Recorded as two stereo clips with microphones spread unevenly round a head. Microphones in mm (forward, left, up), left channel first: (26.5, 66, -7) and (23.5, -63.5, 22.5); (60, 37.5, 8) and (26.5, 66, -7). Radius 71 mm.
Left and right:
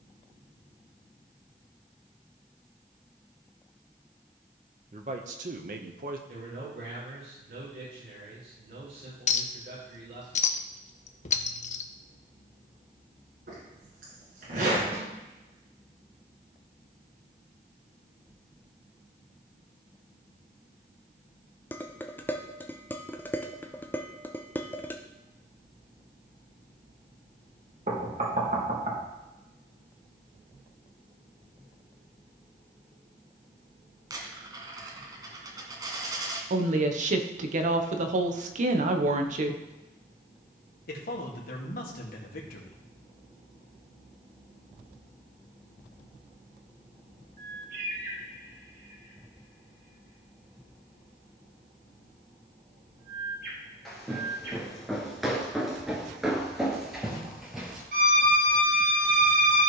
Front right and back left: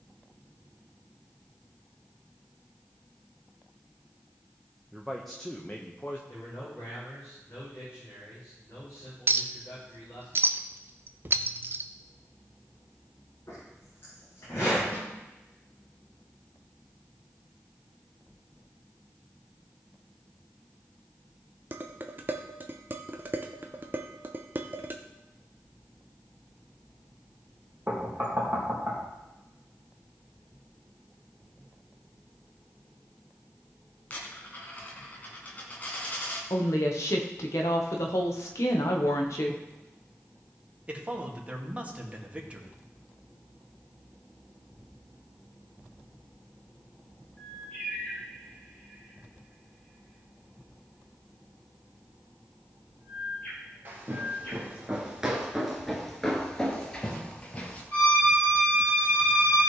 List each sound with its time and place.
4.9 s a man speaking: 135° right, 1.2 m; by 6.2 s 95° right, 1.3 m
6.3 s a man speaking: 105° right, 5.5 m
9.3 s a clink: 105° left, 0.6 m
13.5 s a zipper: 90° right, 5 m
14.9 s a snare drum: 30° right, 2.5 m
21.7 s dishes clattering: straight behind, 0.6 m
27.9 s knocking: 135° right, 2 m
34.1 s a dropped coin: 50° right, 2.5 m
36.5 s a woman speaking: 65° right, 1.1 m
40.9 s a man speaking: 75° left, 2.5 m
47.4 s a bird: 115° right, 2.5 m
53.9 s footsteps: 165° right, 1.8 m; by 57.8 s 20° right, 2.5 m
57.9 s a violin: 105° right, 4.5 m